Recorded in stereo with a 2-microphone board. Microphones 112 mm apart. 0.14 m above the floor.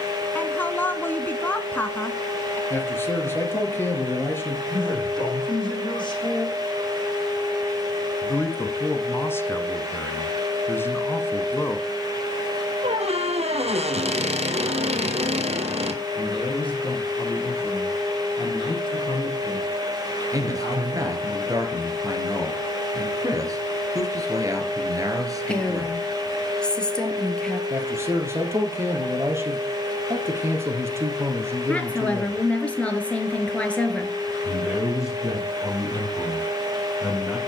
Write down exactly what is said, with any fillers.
And how long will you be gone, Papa? After service, I told Campbell that I should... You had donkeys at your school? I believe the whole of Moscow will carry. There's an awful blow. And there was God coming upon, and night upon the pit. Amos went back in the darkening Pine Knoll, and Chris pushed his way out through the narrow skid. System and cap. After service, I told Campbell that I should have to cancel his two ponies. Cats, however, will never smell the same thing twice over. And there was death on the emperor, and that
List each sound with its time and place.
0.3 s a woman speaking: 15° left (ahead or behind), 1.1 m
2.7 s a man speaking: 20° left (ahead or behind), 2.5 m
4.7 s a man speaking: 45° left (ahead or behind), 5.5 m
8.2 s a man speaking: 20° left (ahead or behind), 1.2 m
12.8 s a squeak: 70° right (ahead or behind), 1.3 m
16.1 s a man speaking: 50° left (ahead or behind), 5.5 m
20.3 s a man speaking: 30° right (ahead or behind), 2.5 m
25.5 s a woman speaking: 10° left (ahead or behind), 2 m
27.7 s a man speaking: 25° right (ahead or behind), 3.5 m
31.7 s a woman speaking: 10° left (ahead or behind), 2.5 m
34.4 s a man speaking: 10° right (ahead or behind), 5 m